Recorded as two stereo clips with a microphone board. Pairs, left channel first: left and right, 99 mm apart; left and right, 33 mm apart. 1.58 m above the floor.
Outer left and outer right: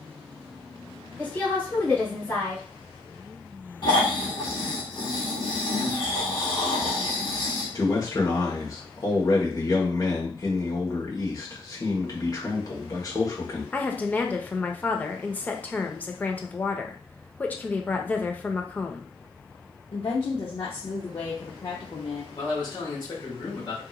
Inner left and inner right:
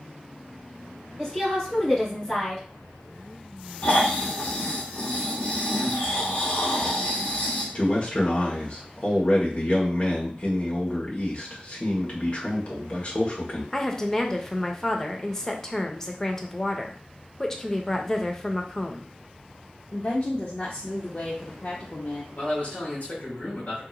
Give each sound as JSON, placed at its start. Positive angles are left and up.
{"t": 1.2, "sound": "a woman speaking", "side_deg": 20, "distance_m": 2.5}
{"t": 3.8, "sound": "snoring", "side_deg": 50, "distance_m": 1.6}
{"t": 7.8, "sound": "a man speaking", "side_deg": 35, "distance_m": 1.4}
{"t": 13.7, "sound": "a woman speaking", "side_deg": 15, "distance_m": 0.6}
{"t": 19.9, "sound": "a woman speaking", "side_deg": 50, "distance_m": 0.7}
{"t": 22.4, "sound": "a man speaking", "side_deg": 50, "distance_m": 2.0}